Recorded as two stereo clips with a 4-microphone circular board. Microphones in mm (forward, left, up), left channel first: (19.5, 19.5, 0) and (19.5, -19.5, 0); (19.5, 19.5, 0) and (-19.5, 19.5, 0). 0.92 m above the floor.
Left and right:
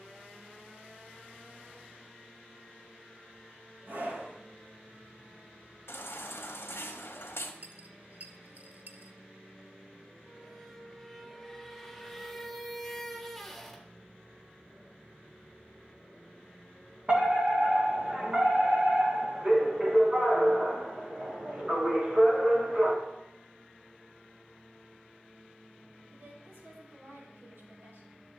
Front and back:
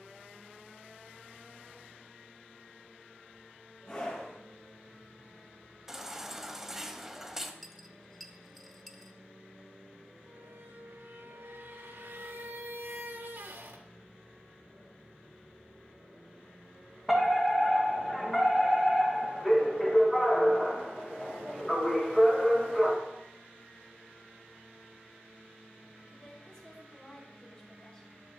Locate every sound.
3.9 s a scream: 65° right, 4.5 m
5.9 s a baby crying: 95° left, 0.8 m
7.6 s a dropped coin: 85° right, 0.7 m
10.3 s a squeak: 175° left, 1.0 m
17.1 s a fire alarm: 85° right, 2 m
26.1 s a woman speaking: 70° right, 2.5 m